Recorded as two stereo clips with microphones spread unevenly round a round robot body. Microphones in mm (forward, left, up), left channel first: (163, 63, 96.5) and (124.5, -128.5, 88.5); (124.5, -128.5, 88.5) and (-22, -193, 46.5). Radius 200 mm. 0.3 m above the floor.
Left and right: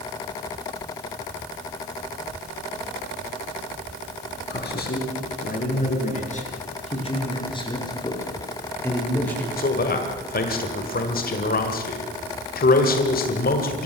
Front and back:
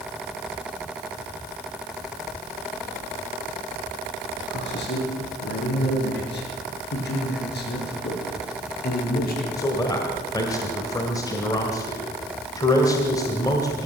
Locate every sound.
4.5 s a man speaking: 45° left, 7.5 m; by 9.5 s 5° right, 8.5 m
9.6 s a man speaking: 105° left, 2.0 m